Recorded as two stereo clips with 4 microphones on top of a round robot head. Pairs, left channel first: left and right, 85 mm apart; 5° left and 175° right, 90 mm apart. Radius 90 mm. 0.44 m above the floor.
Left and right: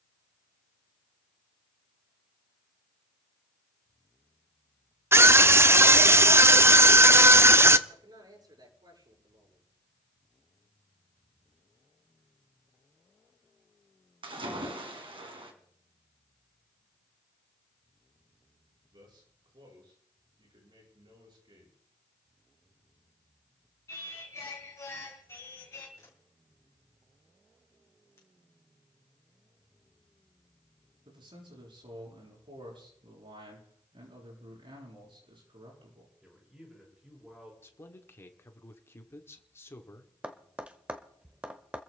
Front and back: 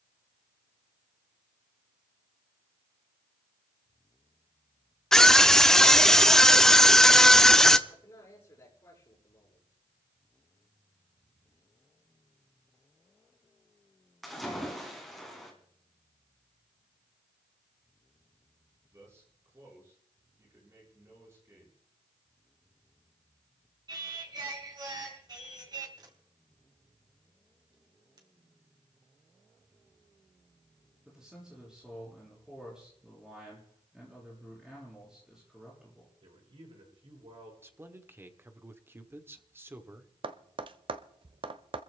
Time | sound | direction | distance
5.1 | a scream | 75° right | 1.0 m
7.9 | a man speaking | 55° right | 8 m
14.2 | a splash | 85° right | 2.5 m
18.9 | a man speaking | 115° right | 8 m
23.9 | singing | 150° left | 3.5 m
26.0 | a camera shutter | 150° left | 3 m
31.1 | a man speaking | 90° right | 8 m
36.2 | a man speaking | 175° right | 8 m
37.6 | a man speaking | 135° left | 1.8 m
40.2 | tapping | 165° right | 1.0 m